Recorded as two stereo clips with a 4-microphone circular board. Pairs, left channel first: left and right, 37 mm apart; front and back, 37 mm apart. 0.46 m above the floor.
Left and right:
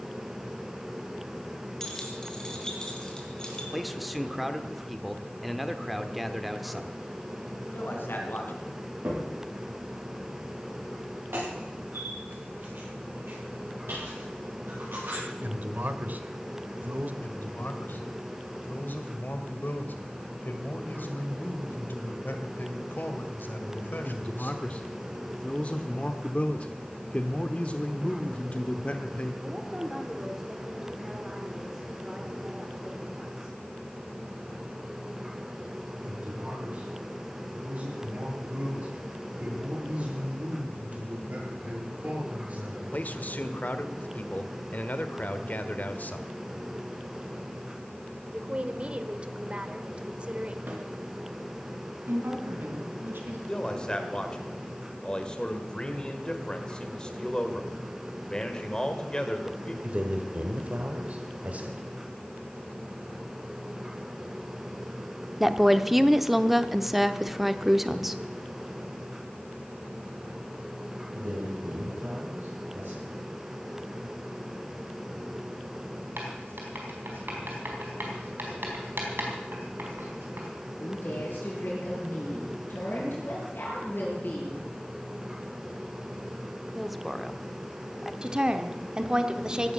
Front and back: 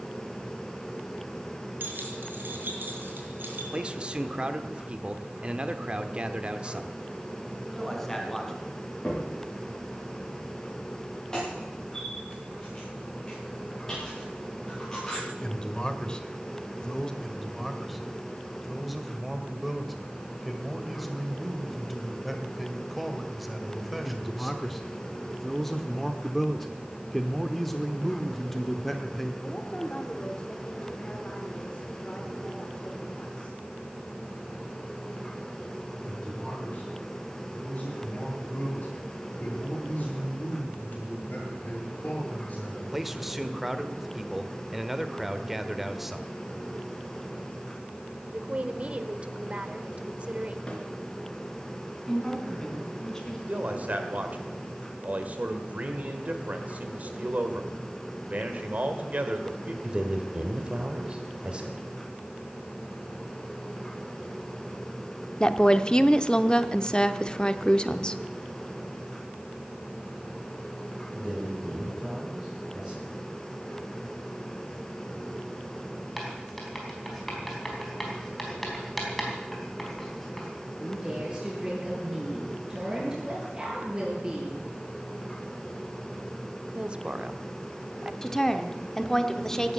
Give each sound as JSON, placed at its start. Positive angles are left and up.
{"t": 1.8, "sound": "keys jangling", "azimuth_deg": 165, "distance_m": 2.5}
{"t": 3.7, "sound": "a man speaking", "azimuth_deg": -175, "distance_m": 1.1}
{"t": 7.7, "sound": "a man speaking", "azimuth_deg": 85, "distance_m": 3.5}
{"t": 9.0, "sound": "a crack", "azimuth_deg": -75, "distance_m": 9.0}
{"t": 15.4, "sound": "a man speaking", "azimuth_deg": -65, "distance_m": 1.3}
{"t": 17.2, "sound": "a man speaking", "azimuth_deg": 90, "distance_m": 1.9}
{"t": 24.1, "sound": "a man speaking", "azimuth_deg": 85, "distance_m": 0.9}
{"t": 29.4, "sound": "a woman speaking", "azimuth_deg": -35, "distance_m": 1.6}
{"t": 36.0, "sound": "a man speaking", "azimuth_deg": -45, "distance_m": 9.5}
{"t": 42.9, "sound": "a man speaking", "azimuth_deg": 100, "distance_m": 1.3}
{"t": 48.3, "sound": "a woman speaking", "azimuth_deg": -140, "distance_m": 1.2}
{"t": 50.7, "sound": "a snare drum", "azimuth_deg": -60, "distance_m": 3.5}
{"t": 52.1, "sound": "a woman speaking", "azimuth_deg": -75, "distance_m": 3.5}
{"t": 53.5, "sound": "a man speaking", "azimuth_deg": 150, "distance_m": 1.8}
{"t": 59.8, "sound": "a man speaking", "azimuth_deg": -130, "distance_m": 1.5}
{"t": 65.4, "sound": "a woman speaking", "azimuth_deg": -15, "distance_m": 0.7}
{"t": 71.1, "sound": "a man speaking", "azimuth_deg": -95, "distance_m": 6.0}
{"t": 76.2, "sound": "writing", "azimuth_deg": -85, "distance_m": 4.0}
{"t": 80.8, "sound": "a woman speaking", "azimuth_deg": 115, "distance_m": 6.0}
{"t": 86.8, "sound": "a woman speaking", "azimuth_deg": 180, "distance_m": 0.8}
{"t": 88.2, "sound": "a woman speaking", "azimuth_deg": -65, "distance_m": 1.1}